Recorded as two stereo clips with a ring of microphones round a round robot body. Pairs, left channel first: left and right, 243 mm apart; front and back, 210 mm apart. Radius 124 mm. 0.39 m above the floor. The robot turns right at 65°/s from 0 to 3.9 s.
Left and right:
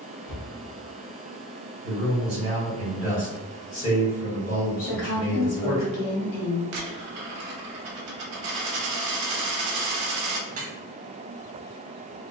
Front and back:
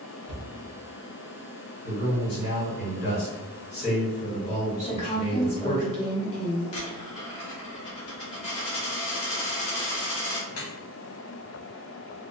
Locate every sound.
0.2 s a cupboard door: 170° left, 1.1 m; by 0.5 s 175° right, 1.1 m
1.8 s a man speaking: 80° right, 1.7 m; by 5.8 s 50° left, 1.7 m
4.8 s a woman speaking: 55° left, 1.5 m
6.7 s a dropped coin: 65° right, 0.9 m
10.5 s dripping: 30° right, 0.6 m